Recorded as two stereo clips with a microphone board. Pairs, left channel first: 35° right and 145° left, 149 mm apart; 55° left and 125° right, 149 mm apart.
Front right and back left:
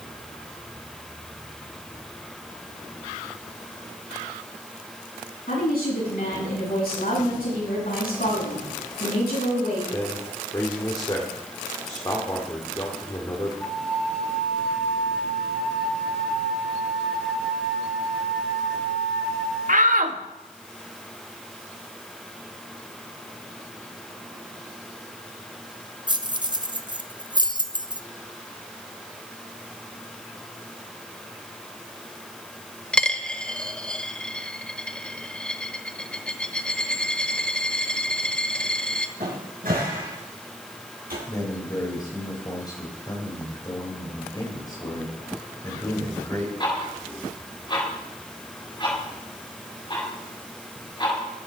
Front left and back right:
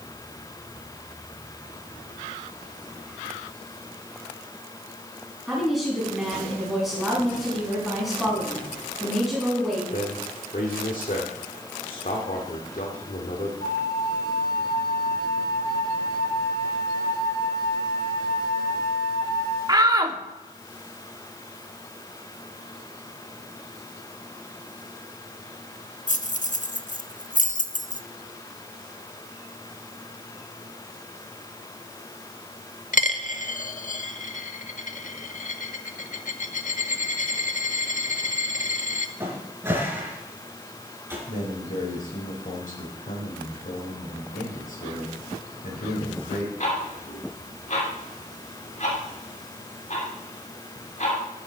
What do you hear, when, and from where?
5.5 s a woman speaking: 35° right, 7 m
9.9 s a man speaking: 30° left, 1.8 m
13.6 s a flute: 50° left, 6 m
19.7 s a shout: 170° left, 1.3 m
26.1 s keys jangling: 85° left, 0.7 m
32.9 s a dropped coin: 50° left, 0.8 m
39.2 s a cupboard door: 160° left, 4.5 m
41.3 s a man speaking: 30° left, 4.5 m
46.6 s ticking: 20° left, 3 m